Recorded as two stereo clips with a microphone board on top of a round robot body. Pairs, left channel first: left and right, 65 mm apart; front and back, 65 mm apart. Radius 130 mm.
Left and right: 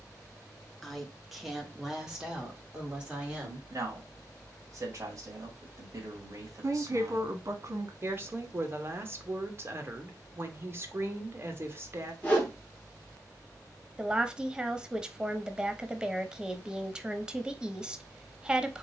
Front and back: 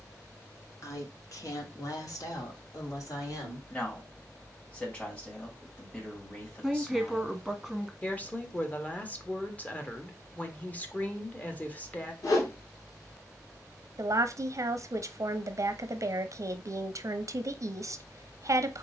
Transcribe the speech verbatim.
I can't last out unless I am. No, said Trysdale, with the bitter wraith of a smile. Plain paper or buckram. Scarcely were the last words uttered when he screamed as if stabbed. The lofty house which formed the back of the barricade being turned to the east had a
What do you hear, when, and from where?
0.8 s a woman speaking: 5° left, 1.7 m; by 3.6 s 20° right, 3 m
3.7 s a man speaking: 60° right, 2 m
6.6 s a woman speaking: 90° right, 1.5 m
8.0 s a woman speaking: 55° right, 1.5 m
12.2 s a whoosh: 20° left, 2 m
14.0 s a woman speaking: 165° right, 0.8 m